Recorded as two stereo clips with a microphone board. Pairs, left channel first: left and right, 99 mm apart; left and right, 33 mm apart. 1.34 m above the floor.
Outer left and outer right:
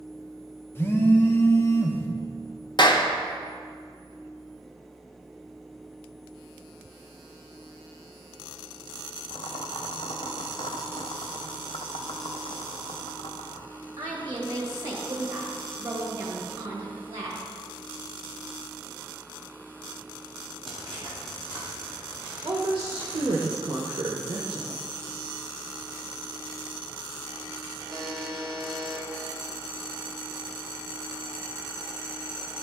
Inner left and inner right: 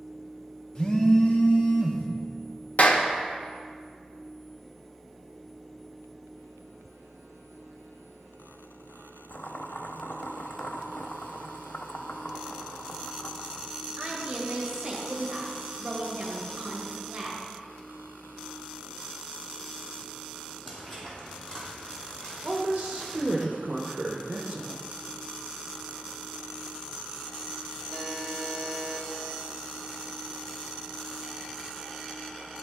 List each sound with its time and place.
0.8 s a phone buzzing: 25° left (ahead or behind), 0.7 m
2.8 s a clap: 50° left (ahead or behind), 0.6 m
9.3 s boiling: 75° left (ahead or behind), 0.6 m
14.0 s a woman speaking: 30° right (ahead or behind), 1.6 m
20.6 s footsteps: centre (ahead or behind), 2 m; by 23.4 s 45° left (ahead or behind), 5.5 m
22.4 s a woman speaking: 45° right (ahead or behind), 0.6 m
27.9 s a buzzer: 5° left (ahead or behind), 1.5 m